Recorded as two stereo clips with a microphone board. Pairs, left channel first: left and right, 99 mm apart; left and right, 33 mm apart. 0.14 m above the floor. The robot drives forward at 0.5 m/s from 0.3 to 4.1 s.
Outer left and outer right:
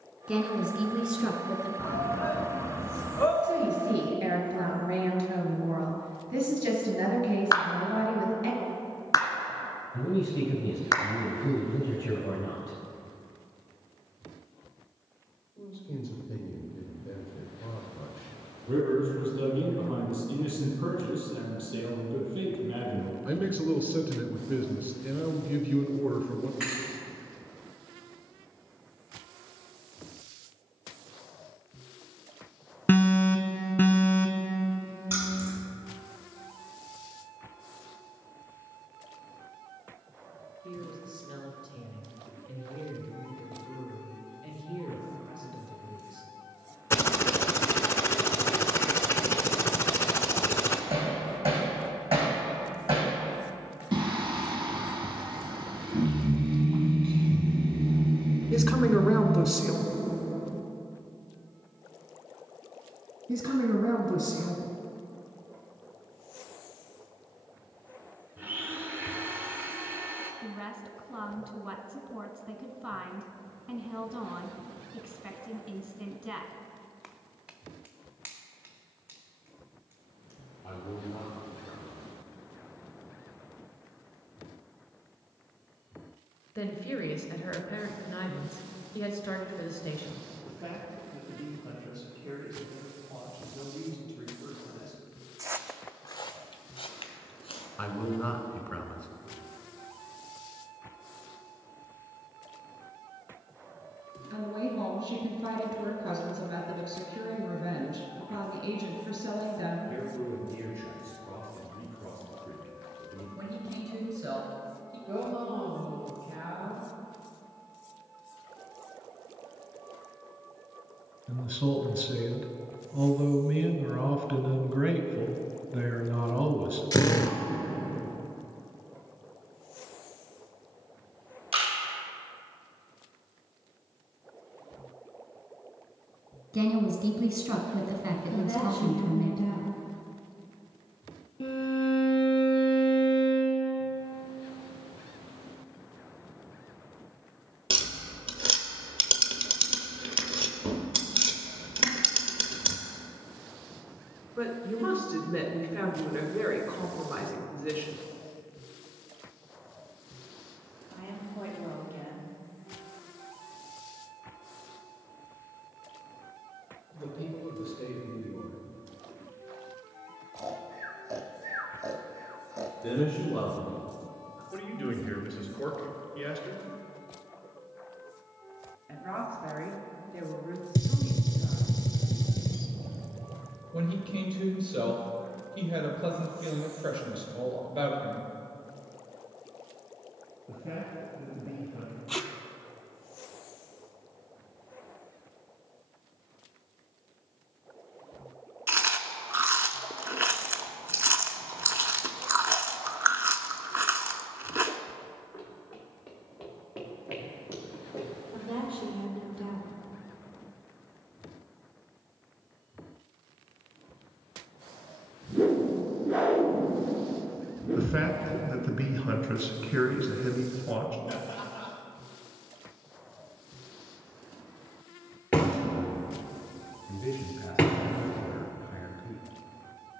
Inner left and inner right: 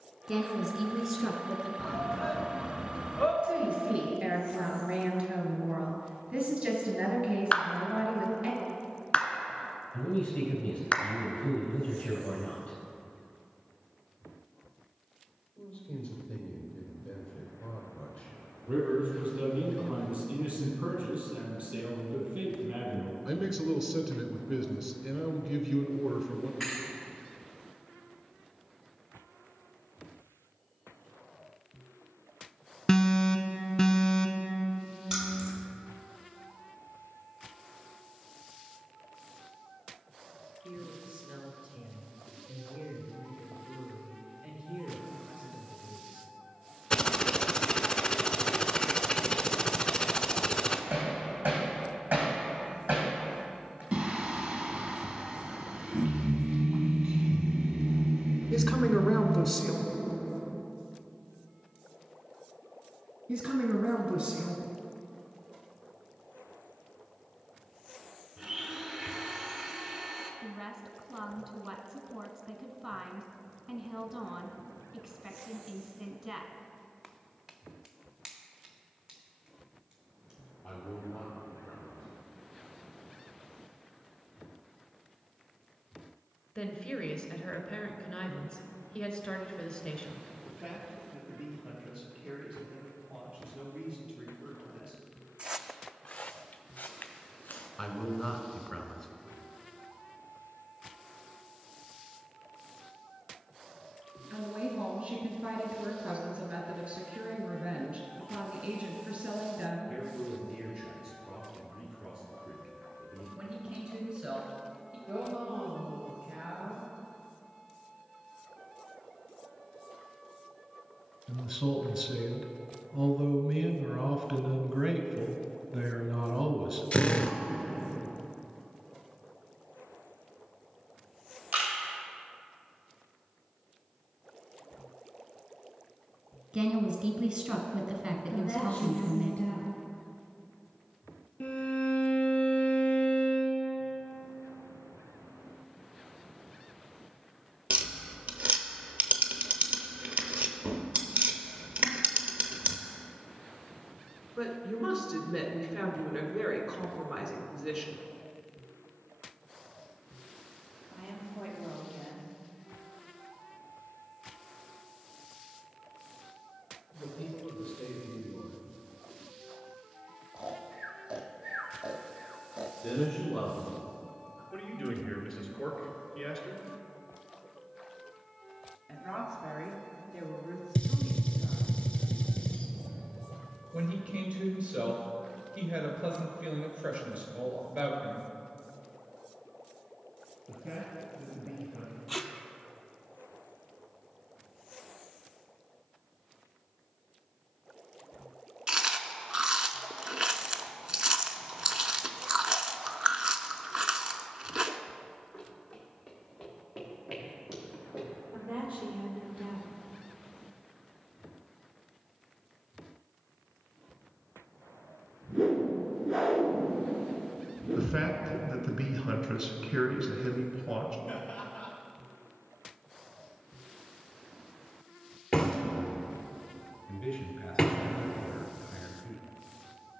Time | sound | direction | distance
0.3 | a woman speaking | 10° right (ahead or behind) | 1.3 m
1.8 | a shout | 25° left (ahead or behind) | 1.1 m
3.4 | a woman speaking | 45° right (ahead or behind) | 2.5 m
7.5 | a clap | 35° left (ahead or behind) | 1.5 m
9.9 | a man speaking | 35° left (ahead or behind) | 4 m
15.6 | a man speaking | 25° left (ahead or behind) | 4 m
18.7 | a man speaking | 60° right (ahead or behind) | 3.5 m
23.2 | a man speaking | 20° right (ahead or behind) | 1.1 m
26.6 | a thud | 10° right (ahead or behind) | 3.5 m
32.9 | an alarm | 20° left (ahead or behind) | 1.0 m
35.1 | keys jangling | 25° right (ahead or behind) | 2 m
40.6 | a man speaking | 55° right (ahead or behind) | 2.5 m
46.9 | typing on a keyboard | 25° left (ahead or behind) | 0.6 m
50.9 | hammering | 75° right (ahead or behind) | 3 m
53.9 | singing | 50° right (ahead or behind) | 1.0 m
58.5 | a woman speaking | 5° right (ahead or behind) | 1.2 m
63.3 | a woman speaking | 40° right (ahead or behind) | 1.6 m
68.4 | a blender | 20° right (ahead or behind) | 1.2 m
70.4 | a woman speaking | 15° right (ahead or behind) | 1.2 m
77.0 | footsteps | centre (ahead or behind) | 0.5 m
80.6 | a man speaking | 20° left (ahead or behind) | 3 m
86.5 | a woman speaking | 25° left (ahead or behind) | 1.3 m
90.5 | a man speaking | 40° right (ahead or behind) | 3 m
95.4 | footsteps | 40° right (ahead or behind) | 0.5 m
97.8 | a man speaking | 15° left (ahead or behind) | 1.2 m
104.3 | a woman speaking | 45° right (ahead or behind) | 2 m
109.9 | a man speaking | 30° right (ahead or behind) | 2.5 m
113.4 | a man speaking | 35° right (ahead or behind) | 1.7 m
115.1 | a woman speaking | 65° right (ahead or behind) | 3 m
121.3 | a man speaking | 20° right (ahead or behind) | 1.1 m
126.9 | a drill | 40° left (ahead or behind) | 0.8 m
131.5 | a camera shutter | 75° right (ahead or behind) | 2.5 m
136.5 | a woman speaking | 35° right (ahead or behind) | 1.5 m
138.3 | a woman speaking | 40° left (ahead or behind) | 2.5 m
141.4 | a violin | 55° left (ahead or behind) | 1.4 m
147.7 | tapping | 70° right (ahead or behind) | 0.8 m
154.4 | a woman speaking | 25° right (ahead or behind) | 1.7 m
160.9 | a woman speaking | 25° right (ahead or behind) | 2.5 m
166.9 | a man speaking | 30° left (ahead or behind) | 3.5 m
170.4 | snoring | 35° right (ahead or behind) | 1.1 m
172.8 | a man speaking | 10° left (ahead or behind) | 1.8 m
174.5 | a man speaking | 5° left (ahead or behind) | 2 m
178.9 | a woman speaking | 15° right (ahead or behind) | 2 m
180.8 | a gunshot | 40° left (ahead or behind) | 0.7 m
183.7 | a man speaking | 55° right (ahead or behind) | 2 m
190.5 | a man speaking | 50° right (ahead or behind) | 2.5 m
192.1 | tape being pulled | 5° left (ahead or behind) | 0.7 m
198.7 | chewing | 25° right (ahead or behind) | 0.5 m
205.0 | running footsteps | 30° left (ahead or behind) | 4 m
208.3 | a woman speaking | 65° right (ahead or behind) | 2.5 m
215.3 | a whoosh | 15° right (ahead or behind) | 1.3 m
217.8 | a man speaking | 25° right (ahead or behind) | 1.3 m
221.1 | laughter | 40° left (ahead or behind) | 3.5 m
225.3 | a door slam | 10° left (ahead or behind) | 2.0 m
226.9 | a man speaking | 30° left (ahead or behind) | 2.5 m